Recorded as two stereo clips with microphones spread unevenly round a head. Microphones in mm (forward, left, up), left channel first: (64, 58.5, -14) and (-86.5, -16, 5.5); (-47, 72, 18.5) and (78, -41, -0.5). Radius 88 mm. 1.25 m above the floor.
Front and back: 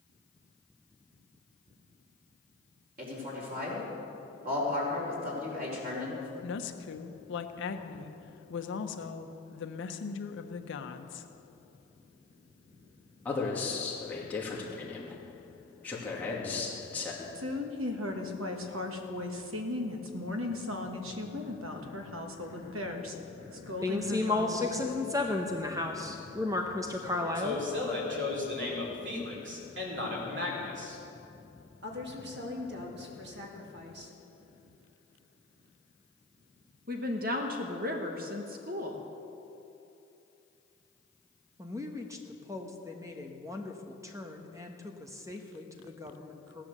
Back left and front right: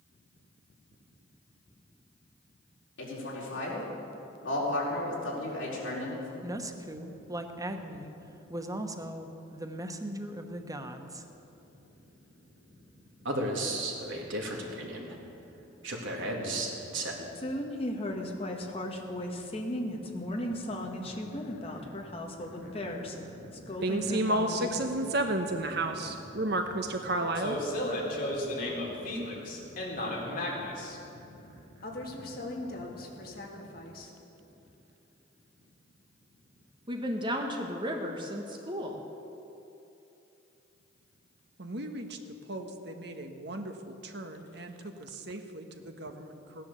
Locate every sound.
3.0 s a man speaking: 165° left, 4.5 m
6.4 s a woman speaking: 25° left, 1.2 m
13.2 s a man speaking: 55° right, 2.5 m
17.4 s a woman speaking: 160° right, 1.6 m
23.8 s a woman speaking: 80° right, 0.8 m
27.4 s a man speaking: 170° right, 4 m
31.8 s a woman speaking: straight behind, 2.5 m
36.9 s a woman speaking: 110° right, 1.2 m
41.6 s a woman speaking: 80° right, 1.1 m